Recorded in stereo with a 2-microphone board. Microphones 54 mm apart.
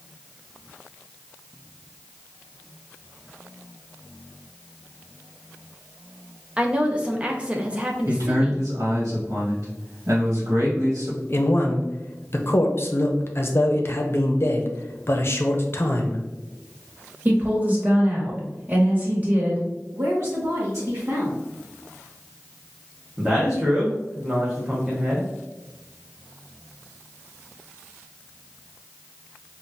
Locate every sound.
6.6 s a woman speaking: 20° right (ahead or behind), 0.8 m
8.1 s a man speaking: 70° right (ahead or behind), 1.5 m
11.3 s a man speaking: 50° left (ahead or behind), 0.7 m
17.2 s a woman speaking: 30° right (ahead or behind), 1.5 m
19.9 s a woman speaking: 55° right (ahead or behind), 1.2 m
23.2 s a man speaking: 10° right (ahead or behind), 1.1 m